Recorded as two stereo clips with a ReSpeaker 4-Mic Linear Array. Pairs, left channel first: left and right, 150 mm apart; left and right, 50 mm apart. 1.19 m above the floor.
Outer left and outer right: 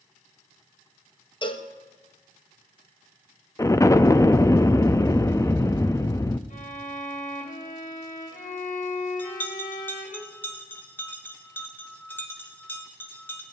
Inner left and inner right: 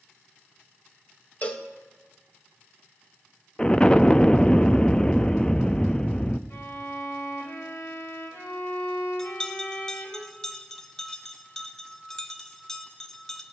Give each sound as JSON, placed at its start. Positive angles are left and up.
{"t": 1.4, "sound": "a cowbell", "side_deg": 30, "distance_m": 1.1}
{"t": 3.6, "sound": "an explosion", "side_deg": 20, "distance_m": 0.5}
{"t": 6.5, "sound": "a violin", "side_deg": 60, "distance_m": 2.5}
{"t": 9.2, "sound": "a bell", "side_deg": 10, "distance_m": 1.5}